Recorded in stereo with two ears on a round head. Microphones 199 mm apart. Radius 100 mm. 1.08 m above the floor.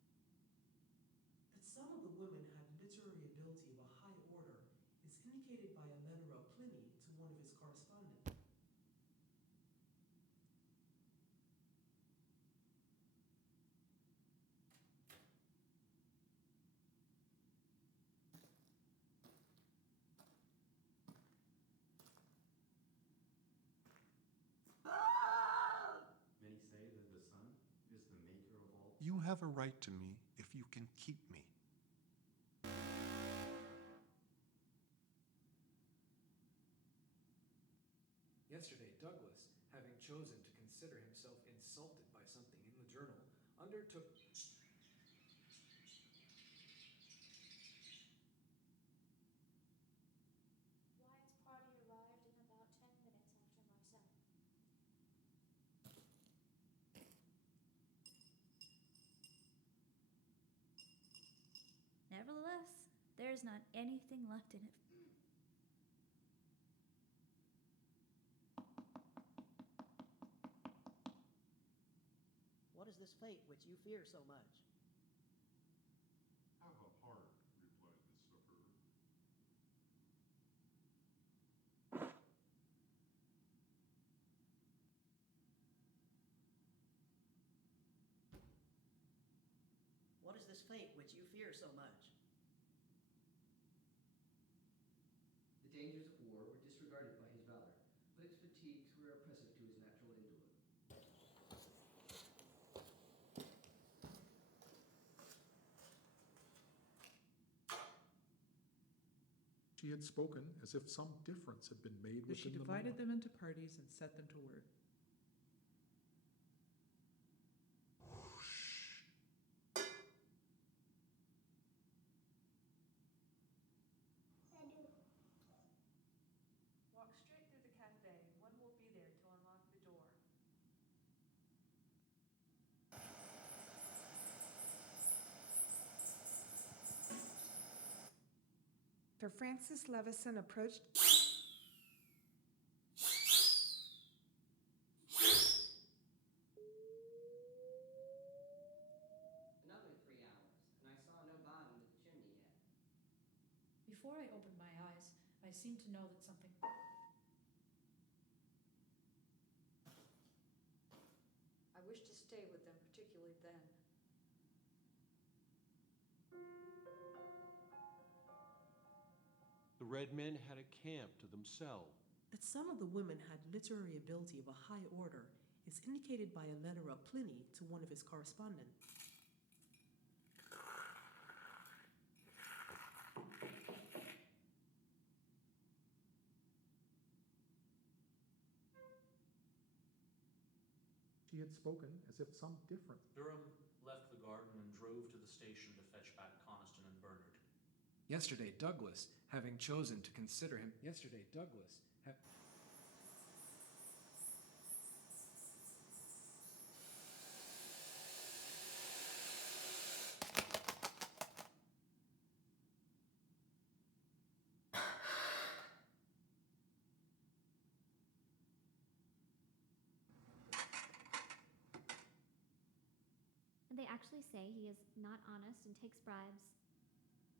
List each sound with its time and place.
1.5 s a woman speaking: 55° right (ahead or behind), 7 m
8.2 s a thud: 35° right (ahead or behind), 0.6 m
14.7 s a microwave: 35° right (ahead or behind), 3 m
18.3 s footsteps: 30° right (ahead or behind), 2.5 m; by 24.8 s 55° right (ahead or behind), 3.5 m
24.9 s a scream: 75° right (ahead or behind), 1.0 m
26.4 s a man speaking: 65° right (ahead or behind), 8 m
29.0 s a man speaking: 75° right (ahead or behind), 0.7 m
32.6 s an alarm: 50° right (ahead or behind), 2.5 m
38.5 s a man speaking: 10° right (ahead or behind), 2.5 m
44.1 s a bird: 85° right, 7 m
51.0 s a woman speaking: 25° left (ahead or behind), 5 m
55.8 s footsteps: 45° right (ahead or behind), 2.0 m; by 57.2 s 35° right (ahead or behind), 1.2 m
58.0 s a dropped coin: 15° right (ahead or behind), 4 m
62.1 s a woman speaking: 45° right (ahead or behind), 0.7 m
64.9 s throat clearing: 45° left (ahead or behind), 3.5 m
68.6 s tapping: centre (ahead or behind), 1.1 m
72.7 s a man speaking: 20° left (ahead or behind), 0.7 m
76.6 s a man speaking: 80° left, 2.5 m
81.9 s a thud: 10° right (ahead or behind), 0.6 m
88.3 s a thud: 55° right (ahead or behind), 5.5 m
90.2 s a man speaking: 50° right (ahead or behind), 2.5 m
95.6 s a man speaking: 75° right (ahead or behind), 8 m
100.9 s footsteps: 35° left (ahead or behind), 1.5 m; by 107.1 s 65° right (ahead or behind), 3.5 m
107.7 s a splash: 80° right, 6 m
109.8 s a man speaking: 60° left (ahead or behind), 0.9 m
112.3 s a woman speaking: 50° left (ahead or behind), 0.8 m
118.0 s a whoosh: 10° left (ahead or behind), 1.1 m
119.8 s dishes clattering: 35° right (ahead or behind), 1.1 m
124.3 s a child speaking: 10° right (ahead or behind), 8 m
126.9 s a woman speaking: 55° right (ahead or behind), 6 m
132.9 s a bird: 5° right (ahead or behind), 1.0 m
137.1 s a snare drum: 50° right (ahead or behind), 3.5 m
139.2 s a woman speaking: 40° right (ahead or behind), 0.8 m
140.9 s a siren: 75° right (ahead or behind), 2.5 m; by 145.7 s 85° right, 7.5 m
146.6 s an explosion: 15° right (ahead or behind), 0.9 m
149.6 s a man speaking: 45° right (ahead or behind), 5.5 m
153.9 s a woman speaking: 40° right (ahead or behind), 2.5 m
156.6 s a piano: 70° left (ahead or behind), 1.5 m
159.8 s footsteps: 20° right (ahead or behind), 8 m
161.7 s a woman speaking: centre (ahead or behind), 3.5 m
166.3 s a piano: 65° right (ahead or behind), 4.5 m
169.8 s a man speaking: 5° left (ahead or behind), 0.8 m
172.3 s a woman speaking: 50° right (ahead or behind), 1.2 m
178.8 s a crack: 10° left (ahead or behind), 1.5 m
183.2 s knocking: 40° right (ahead or behind), 2.5 m
188.7 s a flute: 50° right (ahead or behind), 7.5 m
191.3 s a man speaking: 60° right (ahead or behind), 1.0 m
193.2 s a man speaking: centre (ahead or behind), 6 m
198.1 s a man speaking: 85° right, 0.8 m
200.8 s a man speaking: 35° left (ahead or behind), 0.8 m
202.2 s a bird: 20° right (ahead or behind), 9 m
206.7 s boiling: 45° right (ahead or behind), 9 m
210.2 s a bird: centre (ahead or behind), 0.8 m
214.7 s breathing: 5° left (ahead or behind), 4.5 m
220.1 s dishes clattering: 75° right (ahead or behind), 1.0 m
223.7 s a woman speaking: 55° right (ahead or behind), 0.6 m